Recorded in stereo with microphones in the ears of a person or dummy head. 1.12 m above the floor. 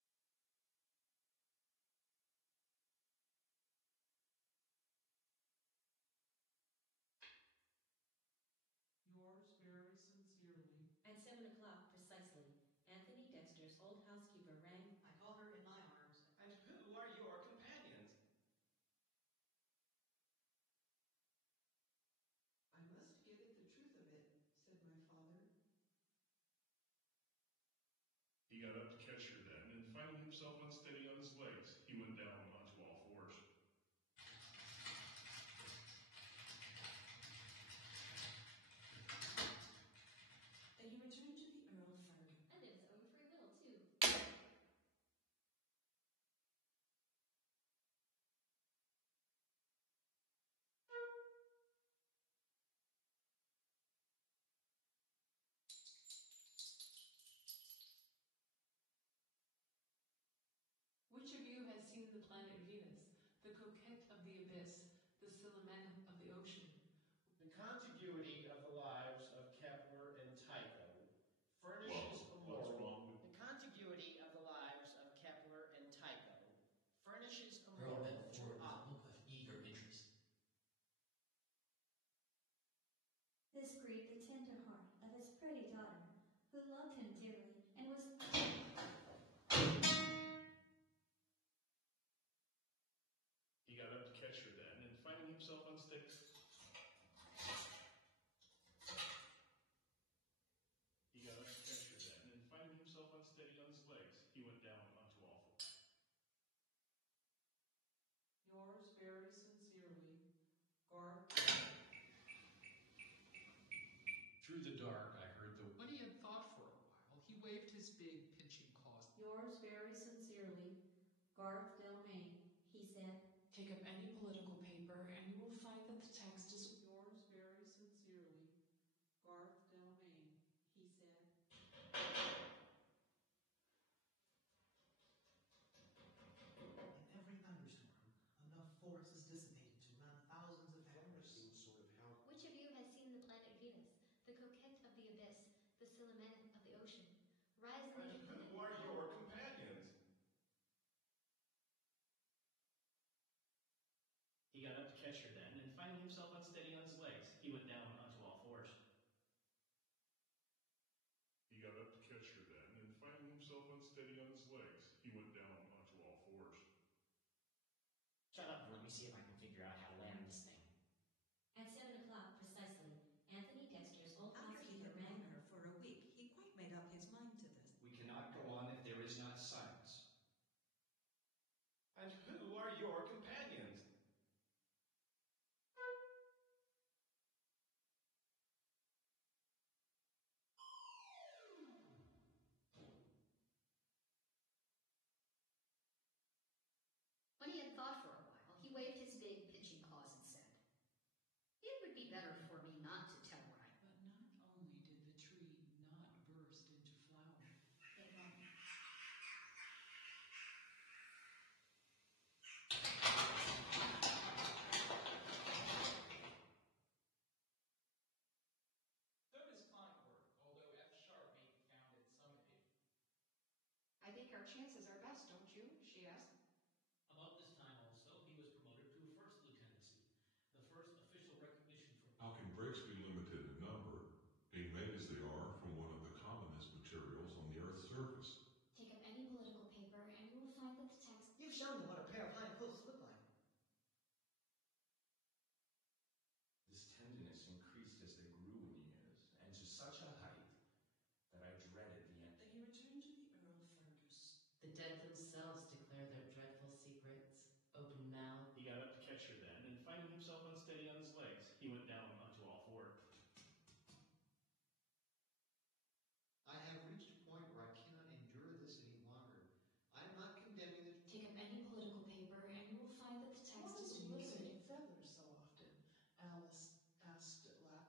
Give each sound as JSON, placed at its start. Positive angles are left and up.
{"t": 7.2, "sound": "tapping", "side_deg": -10, "distance_m": 1.5}
{"t": 9.1, "sound": "a woman speaking", "side_deg": 45, "distance_m": 1.2}
{"t": 11.0, "sound": "a woman speaking", "side_deg": 10, "distance_m": 0.8}
{"t": 15.0, "sound": "a man speaking", "side_deg": -15, "distance_m": 1.7}
{"t": 16.4, "sound": "a man speaking", "side_deg": -55, "distance_m": 0.9}
{"t": 22.7, "sound": "a woman speaking", "side_deg": 25, "distance_m": 1.3}
{"t": 28.5, "sound": "a man speaking", "side_deg": -45, "distance_m": 1.0}
{"t": 34.2, "sound": "typing on a keyboard", "side_deg": 45, "distance_m": 0.6}
{"t": 40.8, "sound": "a woman speaking", "side_deg": 15, "distance_m": 1.1}
{"t": 42.5, "sound": "a woman speaking", "side_deg": -25, "distance_m": 0.8}
{"t": 44.0, "sound": "breaking glass", "side_deg": -30, "distance_m": 0.6}
{"t": 50.9, "sound": "a flute", "side_deg": -10, "distance_m": 1.0}
{"t": 55.7, "sound": "a clink", "side_deg": -70, "distance_m": 1.2}
{"t": 61.1, "sound": "a woman speaking", "side_deg": -20, "distance_m": 1.4}
{"t": 67.4, "sound": "a man speaking", "side_deg": -65, "distance_m": 1.5}
{"t": 71.8, "sound": "a man speaking", "side_deg": -50, "distance_m": 1.0}
{"t": 73.2, "sound": "a man speaking", "side_deg": -75, "distance_m": 0.6}
{"t": 77.8, "sound": "a man speaking", "side_deg": -25, "distance_m": 1.8}
{"t": 83.5, "sound": "a woman speaking", "side_deg": -20, "distance_m": 1.1}
{"t": 88.2, "sound": "a door slam", "side_deg": -20, "distance_m": 1.9}
{"t": 89.8, "sound": "a guitar", "side_deg": 55, "distance_m": 0.7}
{"t": 93.7, "sound": "a man speaking", "side_deg": 30, "distance_m": 0.6}
{"t": 96.1, "sound": "keys jangling", "side_deg": -30, "distance_m": 1.2}
{"t": 101.1, "sound": "a man speaking", "side_deg": 25, "distance_m": 0.9}
{"t": 105.6, "sound": "a bell", "side_deg": -20, "distance_m": 0.9}
{"t": 108.4, "sound": "a woman speaking", "side_deg": -20, "distance_m": 1.8}
{"t": 111.3, "sound": "an alarm", "side_deg": -55, "distance_m": 0.7}
{"t": 114.4, "sound": "a man speaking", "side_deg": -55, "distance_m": 0.7}
{"t": 115.8, "sound": "a woman speaking", "side_deg": 75, "distance_m": 0.5}
{"t": 119.2, "sound": "a woman speaking", "side_deg": -50, "distance_m": 1.0}
{"t": 123.5, "sound": "a woman speaking", "side_deg": -5, "distance_m": 0.7}
{"t": 126.8, "sound": "a woman speaking", "side_deg": -50, "distance_m": 0.9}
{"t": 131.5, "sound": "hammering", "side_deg": 30, "distance_m": 0.7}
{"t": 136.9, "sound": "a man speaking", "side_deg": -30, "distance_m": 1.7}
{"t": 140.8, "sound": "a man speaking", "side_deg": 45, "distance_m": 0.6}
{"t": 142.2, "sound": "a woman speaking", "side_deg": 60, "distance_m": 0.5}
{"t": 147.9, "sound": "a man speaking", "side_deg": -20, "distance_m": 1.7}
{"t": 154.5, "sound": "a man speaking", "side_deg": -85, "distance_m": 0.8}
{"t": 161.5, "sound": "a man speaking", "side_deg": -45, "distance_m": 0.8}
{"t": 168.3, "sound": "a man speaking", "side_deg": 20, "distance_m": 0.7}
{"t": 171.6, "sound": "a woman speaking", "side_deg": -30, "distance_m": 1.4}
{"t": 174.3, "sound": "a woman speaking", "side_deg": 55, "distance_m": 0.5}
{"t": 177.8, "sound": "a man speaking", "side_deg": -55, "distance_m": 0.7}
{"t": 182.0, "sound": "a man speaking", "side_deg": -45, "distance_m": 0.7}
{"t": 185.8, "sound": "a flute", "side_deg": -10, "distance_m": 1.1}
{"t": 190.6, "sound": "crushing", "side_deg": -75, "distance_m": 1.5}
{"t": 197.4, "sound": "a woman speaking", "side_deg": 10, "distance_m": 0.7}
{"t": 203.8, "sound": "a woman speaking", "side_deg": -55, "distance_m": 0.8}
{"t": 207.4, "sound": "a bird", "side_deg": -30, "distance_m": 1.8}
{"t": 212.7, "sound": "crumpling", "side_deg": 30, "distance_m": 0.6}
{"t": 219.3, "sound": "a woman speaking", "side_deg": -25, "distance_m": 1.6}
{"t": 224.0, "sound": "a woman speaking", "side_deg": -55, "distance_m": 1.2}
{"t": 227.1, "sound": "a man speaking", "side_deg": 40, "distance_m": 1.1}
{"t": 232.2, "sound": "a man speaking", "side_deg": -35, "distance_m": 1.4}
{"t": 238.8, "sound": "a woman speaking", "side_deg": 25, "distance_m": 0.5}
{"t": 241.4, "sound": "a man speaking", "side_deg": 15, "distance_m": 0.8}
{"t": 246.7, "sound": "a man speaking", "side_deg": -20, "distance_m": 1.9}
{"t": 252.4, "sound": "a woman speaking", "side_deg": 35, "distance_m": 1.2}
{"t": 254.6, "sound": "a woman speaking", "side_deg": -65, "distance_m": 1.3}
{"t": 258.6, "sound": "a man speaking", "side_deg": -45, "distance_m": 0.6}
{"t": 263.0, "sound": "a zipper", "side_deg": 10, "distance_m": 0.7}
{"t": 266.4, "sound": "a man speaking", "side_deg": -80, "distance_m": 1.2}
{"t": 271.1, "sound": "a woman speaking", "side_deg": -15, "distance_m": 1.7}
{"t": 273.5, "sound": "a woman speaking", "side_deg": -15, "distance_m": 1.5}